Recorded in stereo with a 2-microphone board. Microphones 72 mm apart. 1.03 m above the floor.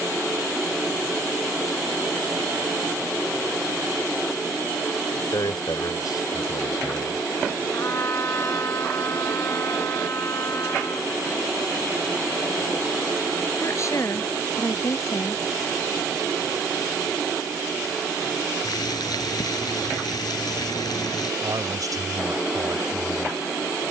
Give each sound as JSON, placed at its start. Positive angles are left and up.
{"t": 5.3, "sound": "a man speaking", "side_deg": 65}
{"t": 7.7, "sound": "a trumpet", "side_deg": 40}
{"t": 13.6, "sound": "a woman speaking", "side_deg": 45}
{"t": 18.6, "sound": "boiling", "side_deg": 70}
{"t": 21.4, "sound": "a man speaking", "side_deg": -60}